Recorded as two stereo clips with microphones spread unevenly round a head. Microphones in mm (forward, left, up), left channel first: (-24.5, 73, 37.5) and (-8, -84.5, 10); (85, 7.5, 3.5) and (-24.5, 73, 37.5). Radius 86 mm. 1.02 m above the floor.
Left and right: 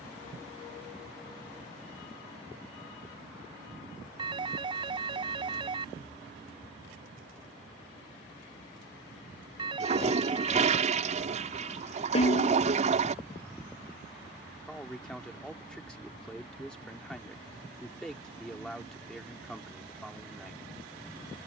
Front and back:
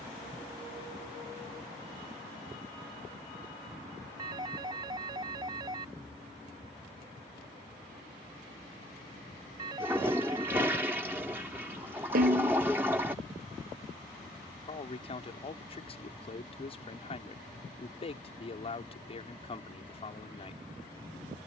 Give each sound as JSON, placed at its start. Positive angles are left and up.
{"t": 4.2, "sound": "a phone ringing", "azimuth_deg": -145}
{"t": 9.8, "sound": "a toilet flushing", "azimuth_deg": -135}
{"t": 12.2, "sound": "a snare drum", "azimuth_deg": 150}
{"t": 14.6, "sound": "a man speaking", "azimuth_deg": 10}